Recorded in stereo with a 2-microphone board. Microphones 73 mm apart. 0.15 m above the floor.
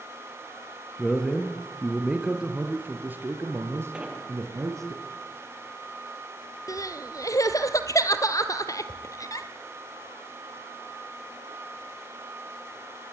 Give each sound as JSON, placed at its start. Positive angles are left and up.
{"t": 1.0, "sound": "a man speaking", "side_deg": 5, "distance_m": 4.0}
{"t": 3.9, "sound": "an explosion", "side_deg": -15, "distance_m": 4.5}
{"t": 6.7, "sound": "crying", "side_deg": 55, "distance_m": 1.5}